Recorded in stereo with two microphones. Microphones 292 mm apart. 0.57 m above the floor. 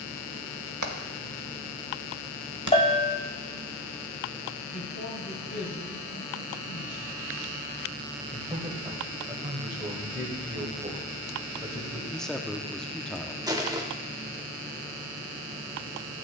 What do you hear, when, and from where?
0.8 s hammering: 80° right, 1.0 m
2.7 s a bell: 20° left (ahead or behind), 0.8 m
4.7 s a man speaking: 70° left (ahead or behind), 3 m
8.3 s a man speaking: 15° right (ahead or behind), 2.5 m
12.1 s a man speaking: centre (ahead or behind), 0.6 m
13.5 s crushing: 15° right (ahead or behind), 0.9 m